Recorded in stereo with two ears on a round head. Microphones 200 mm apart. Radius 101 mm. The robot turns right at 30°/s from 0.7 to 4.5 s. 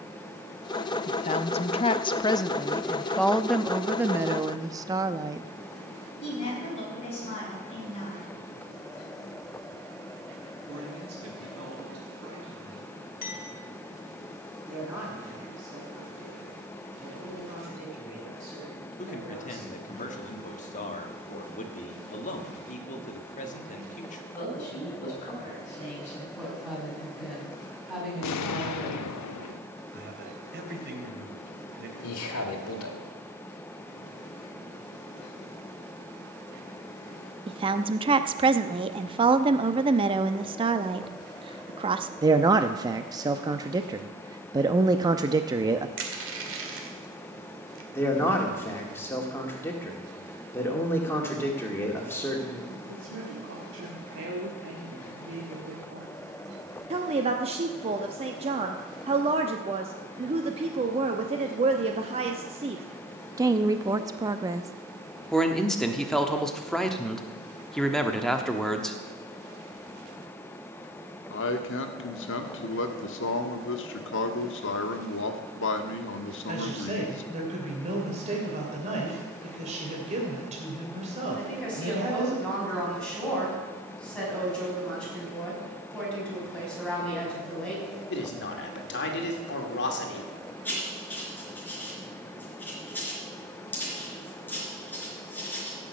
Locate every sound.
1.1 s a woman speaking: 110° left, 0.6 m; by 5.5 s 150° right, 0.6 m
6.2 s a woman speaking: 30° left (ahead or behind), 7 m
10.7 s a man speaking: 60° right (ahead or behind), 5.5 m
13.2 s a clink: 45° left (ahead or behind), 4 m
14.7 s a man speaking: 10° right (ahead or behind), 5.5 m
19.0 s a man speaking: 35° left (ahead or behind), 1.7 m
24.3 s a man speaking: 35° left (ahead or behind), 7 m
26.4 s a woman speaking: 5° right (ahead or behind), 6 m
28.2 s an explosion: 85° left, 0.7 m
29.9 s a man speaking: 50° right (ahead or behind), 3 m
32.0 s a man speaking: 70° left (ahead or behind), 1.9 m
37.5 s a woman speaking: 25° right (ahead or behind), 0.6 m
42.2 s a man speaking: 20° right (ahead or behind), 0.5 m
46.0 s crushing: 60° right (ahead or behind), 2 m
48.0 s a man speaking: 10° left (ahead or behind), 2.0 m
52.9 s a woman speaking: 55° right (ahead or behind), 2 m
56.9 s a woman speaking: 25° right (ahead or behind), 0.8 m
63.4 s a woman speaking: 15° right (ahead or behind), 0.7 m
65.3 s a man speaking: 5° left (ahead or behind), 1.0 m
71.3 s a man speaking: 55° left (ahead or behind), 1.3 m
76.5 s a woman speaking: 30° right (ahead or behind), 3 m
81.3 s a woman speaking: 5° left (ahead or behind), 6.5 m
88.1 s a man speaking: 55° left (ahead or behind), 2.5 m
90.7 s writing: 10° left (ahead or behind), 3.5 m